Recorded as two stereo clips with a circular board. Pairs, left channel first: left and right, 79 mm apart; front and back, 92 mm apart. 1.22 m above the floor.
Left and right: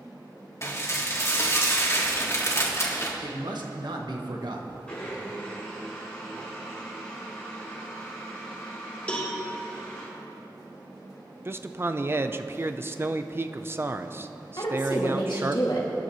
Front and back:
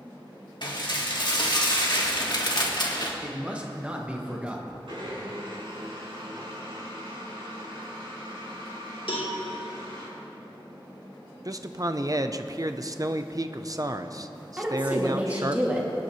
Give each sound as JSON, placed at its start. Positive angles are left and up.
{"t": 0.6, "sound": "dishes clattering", "azimuth_deg": 35, "distance_m": 1.8}
{"t": 3.2, "sound": "a man speaking", "azimuth_deg": -105, "distance_m": 1.6}
{"t": 4.9, "sound": "a blender", "azimuth_deg": 165, "distance_m": 5.0}
{"t": 9.1, "sound": "a cowbell", "azimuth_deg": 15, "distance_m": 1.8}
{"t": 11.4, "sound": "a man speaking", "azimuth_deg": -140, "distance_m": 0.6}
{"t": 14.6, "sound": "a woman speaking", "azimuth_deg": 105, "distance_m": 2.0}